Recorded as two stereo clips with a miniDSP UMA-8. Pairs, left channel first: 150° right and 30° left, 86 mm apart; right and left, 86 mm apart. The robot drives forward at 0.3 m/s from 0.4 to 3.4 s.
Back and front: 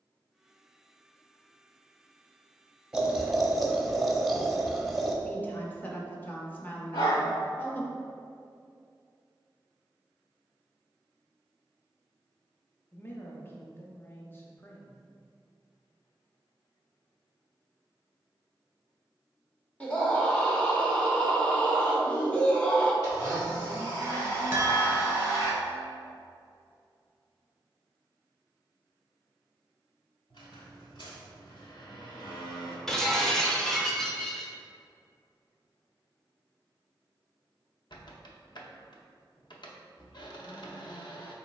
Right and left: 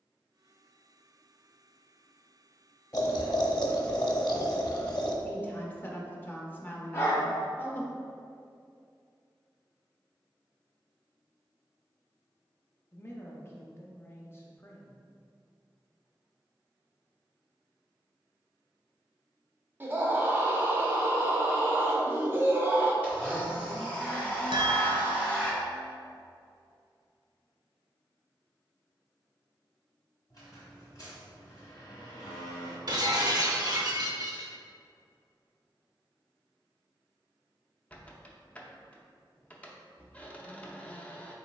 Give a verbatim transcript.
Feed time set up with John smiling at me. Oh, look. The Mineral Kingdom reigns supreme.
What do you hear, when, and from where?
2.9 s boiling: 50° right, 0.7 m; by 5.1 s 60° right, 0.7 m
5.2 s a woman speaking: 115° right, 0.7 m
6.9 s a dog barking: 145° right, 1.3 m
12.9 s a man speaking: 110° right, 0.7 m
19.8 s a scream: 145° left, 0.7 m
23.0 s a blender: 160° right, 1.7 m
24.5 s a chime: 100° left, 1.4 m
30.3 s a squeak: 135° right, 1.3 m
32.9 s breaking glass: 125° left, 0.6 m
37.9 s a squeak: 160° right, 0.6 m